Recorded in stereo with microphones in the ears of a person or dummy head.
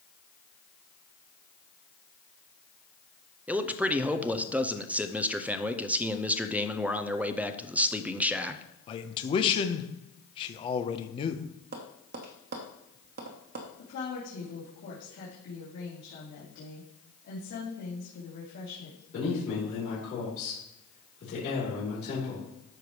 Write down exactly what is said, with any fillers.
It looks pretty hopeless, doesn't it, said Mister Fenwick, as he and Mister Damon were on their way back to the sleeping shack. By intuition, she already knew. The flower table, of course, had to be arranged on that day, and some things for the refreshment. Beneath me lay my corpse, with the air in my temple.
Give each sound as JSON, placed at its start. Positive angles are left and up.
{"t": 3.5, "sound": "a man speaking", "side_deg": -10, "distance_m": 0.5}
{"t": 8.9, "sound": "a man speaking", "side_deg": 30, "distance_m": 0.8}
{"t": 11.7, "sound": "tapping", "side_deg": -50, "distance_m": 0.9}
{"t": 13.8, "sound": "a woman speaking", "side_deg": 65, "distance_m": 2.5}
{"t": 19.1, "sound": "a man speaking", "side_deg": 50, "distance_m": 3.5}